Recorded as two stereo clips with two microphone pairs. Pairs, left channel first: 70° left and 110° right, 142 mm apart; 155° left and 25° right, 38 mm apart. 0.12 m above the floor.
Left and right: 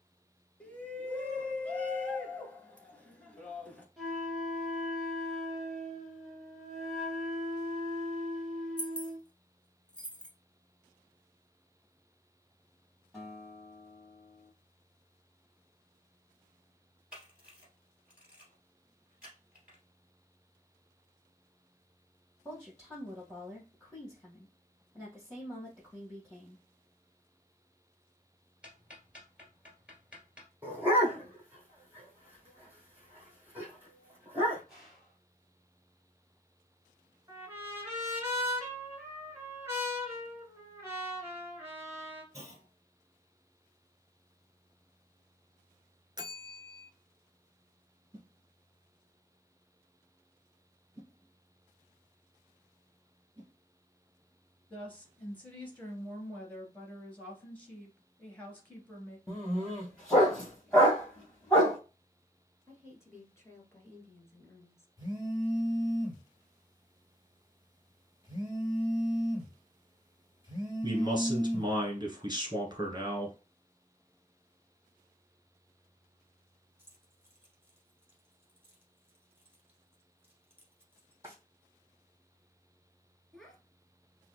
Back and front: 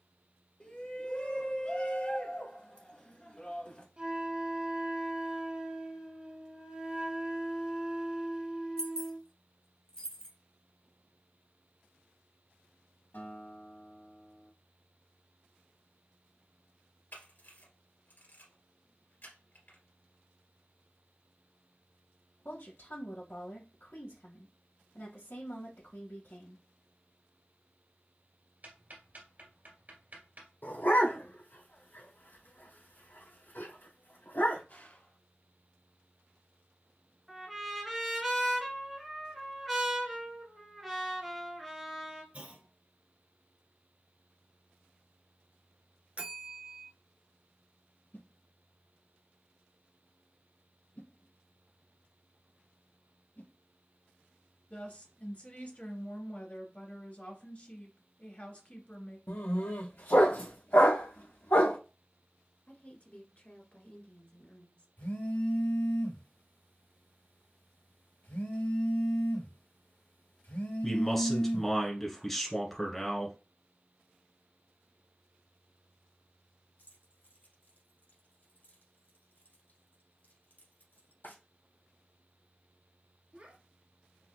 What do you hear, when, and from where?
0.6 s a shout: 140° left, 1.5 m
4.0 s a flute: 30° right, 1.3 m
8.8 s keys jangling: 140° left, 1.1 m
13.1 s a guitar: 155° left, 3 m
17.1 s a camera shutter: 165° left, 3 m
22.4 s a woman speaking: 150° left, 2.5 m
28.6 s ticking: 30° right, 1.7 m
30.6 s a dog barking: 170° left, 2 m
34.7 s a gunshot: 160° left, 2.5 m
37.3 s a trumpet: 110° right, 1.7 m
42.3 s a clunk: 50° right, 1.2 m
46.2 s a bell: 60° right, 0.6 m
48.1 s a whoosh: straight behind, 3 m
54.7 s a woman speaking: 140° left, 2 m
59.3 s a dog barking: 150° left, 2.5 m
62.7 s a woman speaking: 130° left, 1.5 m
65.0 s a phone buzzing: straight behind, 3 m
70.8 s a man speaking: 125° right, 1.5 m
76.8 s keys jangling: 175° left, 2 m
81.2 s a drawer: straight behind, 2.5 m
83.3 s a child speaking: 15° right, 1.1 m